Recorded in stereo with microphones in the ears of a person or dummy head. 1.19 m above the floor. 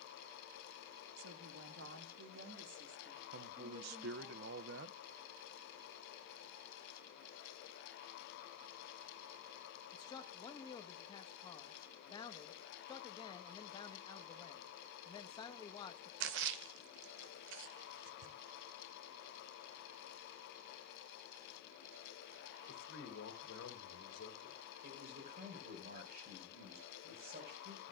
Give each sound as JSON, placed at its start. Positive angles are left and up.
{"t": 1.2, "sound": "a woman speaking", "side_deg": -80, "distance_m": 1.7}
{"t": 3.3, "sound": "a man speaking", "side_deg": -60, "distance_m": 0.5}
{"t": 9.9, "sound": "a man speaking", "side_deg": 25, "distance_m": 1.2}
{"t": 16.2, "sound": "a splash", "side_deg": -70, "distance_m": 0.8}
{"t": 22.7, "sound": "a man speaking", "side_deg": 75, "distance_m": 2.5}
{"t": 24.8, "sound": "a man speaking", "side_deg": -45, "distance_m": 5.0}